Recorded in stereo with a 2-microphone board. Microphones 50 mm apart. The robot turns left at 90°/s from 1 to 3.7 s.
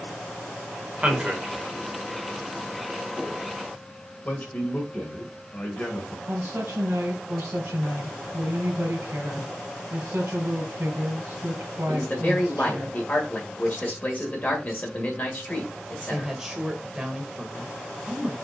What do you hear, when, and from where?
1.0 s a man speaking: 25° right (ahead or behind), 0.8 m; by 1.5 s 20° right (ahead or behind), 0.8 m
4.2 s a man speaking: 35° left (ahead or behind), 1.2 m
6.3 s a woman speaking: 60° right (ahead or behind), 2 m
11.9 s a man speaking: 35° left (ahead or behind), 1.7 m
16.1 s a woman speaking: 5° right (ahead or behind), 1.2 m